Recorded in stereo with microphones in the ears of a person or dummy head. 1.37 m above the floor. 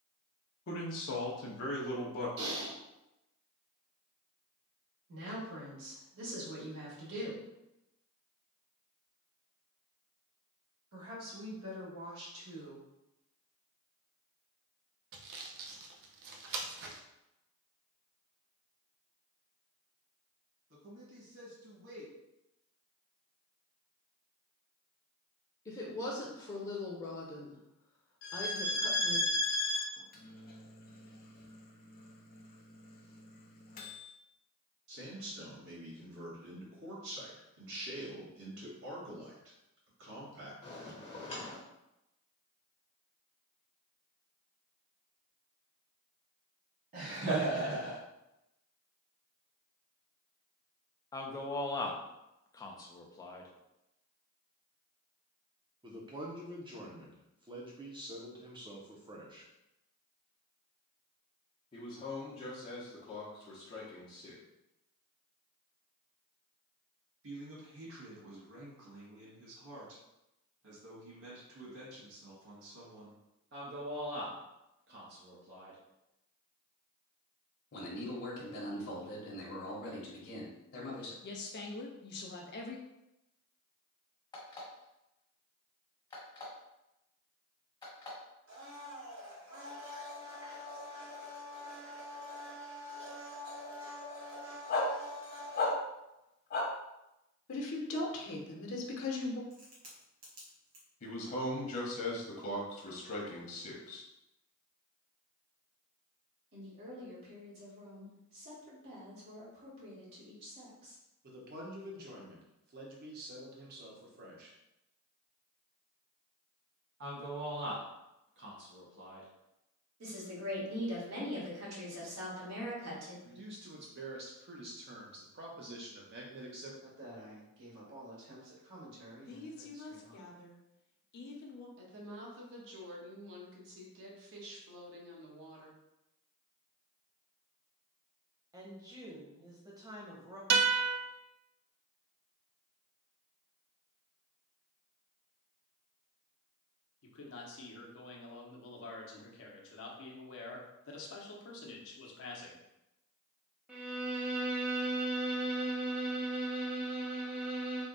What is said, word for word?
Put in salt and very little butter. Now, Prince, this is what you have to do. Perhaps we'd better wash too. The committee says to wait. If it wasn't for little Robin, I'd have cut my... Sandstone may be converted into quartzite and shale into argillite, a compact. I'll go all out, Consul replied. With a plunge of enjoyment, Fledgeby settled himself afresh. He was home just as the clocks were striking six. Feeling of hatred was rankling in his heart, as though he meant to avenge himself on someone. I'll go all out, Consul replied. When the needlework had been unfolded and they were all ready to begin, their mother said, "Yes, Spangler, you shall have every..." But if you don't hate them, it is because you... He was home just as the clocks were striking six. In the earlier periods of Rome, separate baths were appropriated to each sex. With a plunge of enjoyment, Fledgeby settled himself afresh. I'll go all out, Consul replied. This is the great need of many of the countries of South America to... Reduced to its barest, crudest terms, the proposition of magnetic sep... At that I gave up all attempts at commentary. These you must gather, even one... At the mouth of the Jordan, one could see dead fish floating on the water. And June is the time of Rome. You could not see her going along the boulevards in her carriage without being aware that a special personage was passing.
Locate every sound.
0.7 s a man speaking: 45° left (ahead or behind), 0.6 m
2.4 s typing on a keyboard: 65° right (ahead or behind), 1.4 m
5.1 s a woman speaking: 70° right (ahead or behind), 1.9 m
10.9 s a woman speaking: 80° right, 1.9 m
15.1 s sawing: 60° right (ahead or behind), 0.6 m
20.7 s a man speaking: 60° right (ahead or behind), 1.6 m
25.6 s a woman speaking: 20° left (ahead or behind), 0.7 m
28.2 s a violin: 60° left (ahead or behind), 0.8 m
30.0 s a microwave: 45° left (ahead or behind), 0.5 m
34.9 s a man speaking: 75° right (ahead or behind), 1.7 m
40.6 s a bell: 35° left (ahead or behind), 1.2 m
46.9 s laughter: 45° right (ahead or behind), 1.2 m
51.1 s a man speaking: 25° left (ahead or behind), 0.6 m
55.8 s a man speaking: 20° right (ahead or behind), 0.7 m
61.7 s a man speaking: 30° left (ahead or behind), 0.8 m
67.2 s a man speaking: 70° right (ahead or behind), 1.7 m
73.5 s a man speaking: 60° right (ahead or behind), 0.9 m
77.7 s a man speaking: 55° left (ahead or behind), 1.0 m
81.2 s a woman speaking: 50° left (ahead or behind), 0.6 m
84.3 s an alarm clock: 25° left (ahead or behind), 1.4 m
88.5 s a blender: 80° right, 1.9 m
94.7 s a dog barking: 50° left (ahead or behind), 1.4 m
97.5 s a woman speaking: 65° left (ahead or behind), 1.0 m
99.5 s a crack: 45° right (ahead or behind), 1.2 m
101.0 s a man speaking: 40° left (ahead or behind), 0.9 m
106.5 s a woman speaking: 60° right (ahead or behind), 1.8 m
111.2 s a man speaking: 55° right (ahead or behind), 1.1 m
117.0 s a man speaking: 60° right (ahead or behind), 1.5 m
120.0 s a woman speaking: 80° right, 1.7 m
123.2 s a man speaking: 60° right (ahead or behind), 0.8 m
126.8 s a man speaking: 70° right (ahead or behind), 1.9 m
129.2 s a woman speaking: 55° left (ahead or behind), 0.9 m
131.8 s a woman speaking: 65° right (ahead or behind), 1.3 m
138.5 s a woman speaking: 15° right (ahead or behind), 0.9 m
140.5 s a guitar: 85° right, 0.5 m
147.0 s a man speaking: 70° left (ahead or behind), 0.8 m
153.7 s a violin: 5° right (ahead or behind), 0.6 m